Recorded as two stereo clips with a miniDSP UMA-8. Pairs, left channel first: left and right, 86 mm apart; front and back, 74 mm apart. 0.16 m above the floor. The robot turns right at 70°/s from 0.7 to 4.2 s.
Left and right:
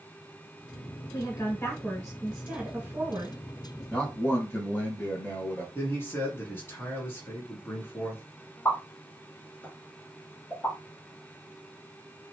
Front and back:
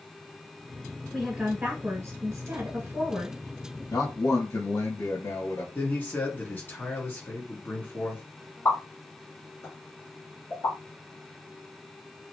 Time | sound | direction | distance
1.1 | a woman speaking | 110° left | 1.5 m
3.9 | a man speaking | 5° left | 2 m
5.8 | a man speaking | 45° left | 1.5 m
8.7 | a pop | 35° left | 1.8 m